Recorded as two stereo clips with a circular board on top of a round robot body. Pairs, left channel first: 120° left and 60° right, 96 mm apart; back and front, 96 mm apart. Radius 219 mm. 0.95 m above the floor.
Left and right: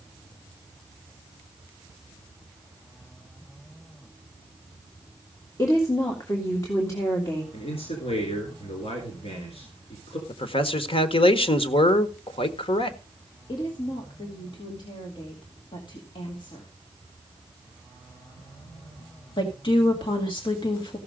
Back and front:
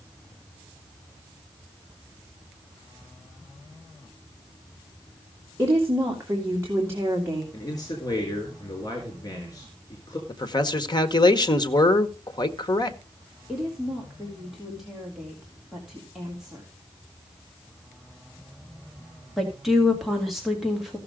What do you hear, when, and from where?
5.6 s a woman speaking: 60° left, 2.5 m
7.5 s a man speaking: 130° left, 4 m
10.3 s a man speaking: 140° left, 1.4 m
13.5 s a woman speaking: 85° left, 3 m
19.4 s a woman speaking: 85° left, 2.5 m